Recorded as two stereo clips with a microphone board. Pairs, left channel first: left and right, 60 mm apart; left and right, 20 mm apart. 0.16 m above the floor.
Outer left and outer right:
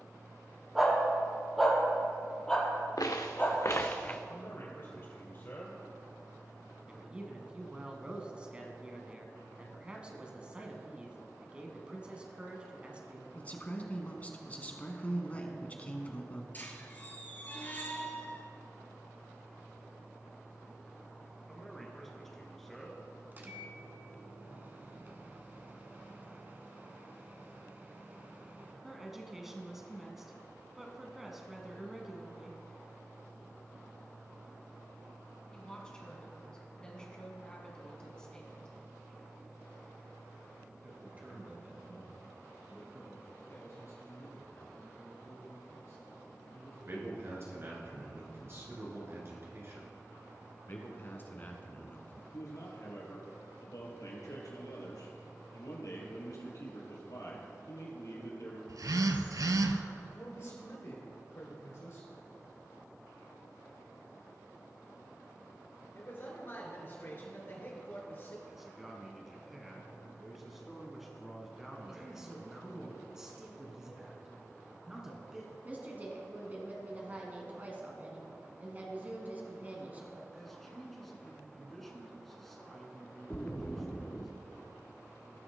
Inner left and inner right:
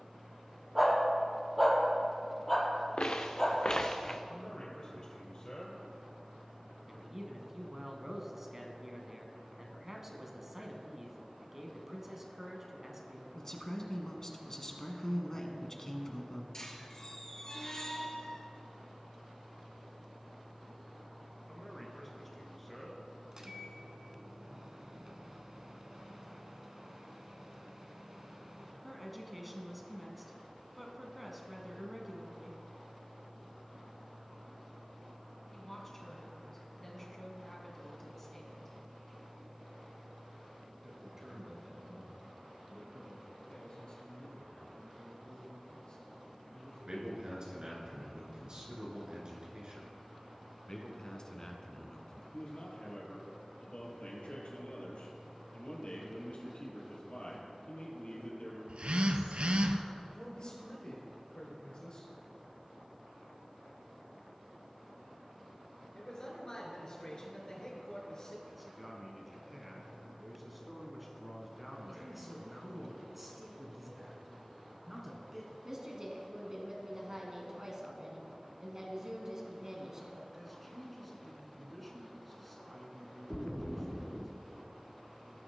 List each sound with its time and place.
0.8 s a dog barking: 5° right (ahead or behind), 3 m; by 3.6 s 25° left (ahead or behind), 2.0 m
3.0 s footsteps: 75° left (ahead or behind), 1.0 m; by 4.2 s 20° left (ahead or behind), 0.7 m
4.3 s a man speaking: 40° left (ahead or behind), 3 m
6.9 s a man speaking: 20° right (ahead or behind), 1.0 m
13.3 s a man speaking: 25° left (ahead or behind), 1.1 m
16.5 s a squeak: 30° left (ahead or behind), 1.1 m
21.5 s a man speaking: 5° left (ahead or behind), 2.0 m
23.3 s a microwave: 35° right (ahead or behind), 1.0 m
28.8 s a woman speaking: 5° right (ahead or behind), 1.0 m
35.5 s a woman speaking: 15° left (ahead or behind), 1.6 m
40.8 s a man speaking: 25° right (ahead or behind), 2.5 m
43.4 s a man speaking: 50° left (ahead or behind), 2.5 m
46.9 s a man speaking: 45° right (ahead or behind), 2 m
50.7 s a man speaking: 35° left (ahead or behind), 1.3 m
52.3 s a man speaking: 70° left (ahead or behind), 3 m
58.7 s a phone buzzing: 80° right, 0.6 m
60.1 s a man speaking: 50° left (ahead or behind), 3 m
66.0 s a man speaking: 35° left (ahead or behind), 3 m
68.5 s a man speaking: 5° right (ahead or behind), 1.2 m
71.9 s a man speaking: 10° right (ahead or behind), 1.6 m
75.7 s a woman speaking: 30° right (ahead or behind), 1.5 m
80.3 s a man speaking: 5° left (ahead or behind), 1.8 m
83.3 s a splash: 20° left (ahead or behind), 0.9 m